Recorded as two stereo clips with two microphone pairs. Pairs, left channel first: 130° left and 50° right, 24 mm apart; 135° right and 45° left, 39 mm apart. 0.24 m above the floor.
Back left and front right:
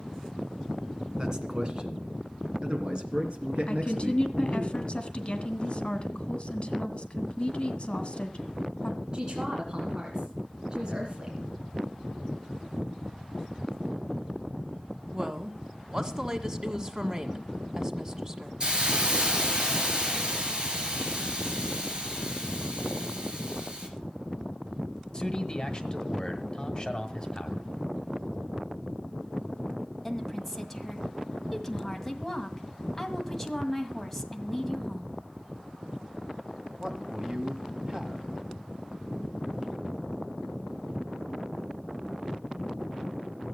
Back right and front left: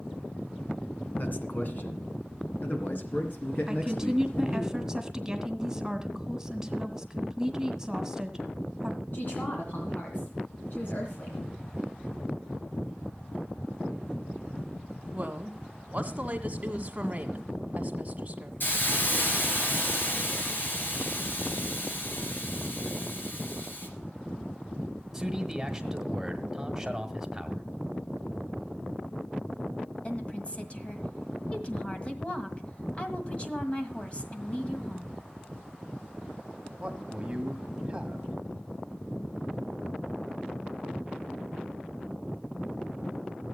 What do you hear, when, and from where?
1.2 s a man speaking: 105° right, 2.5 m; by 4.7 s 90° right, 4 m
3.7 s a woman speaking: 125° left, 1.6 m
9.1 s a woman speaking: 105° right, 2.5 m
15.1 s a woman speaking: straight ahead, 1.7 m
18.6 s a hiss: 105° right, 3 m
25.1 s a man speaking: 125° left, 1.6 m
30.0 s a woman speaking: 155° right, 1.7 m
36.8 s a man speaking: 10° right, 1.4 m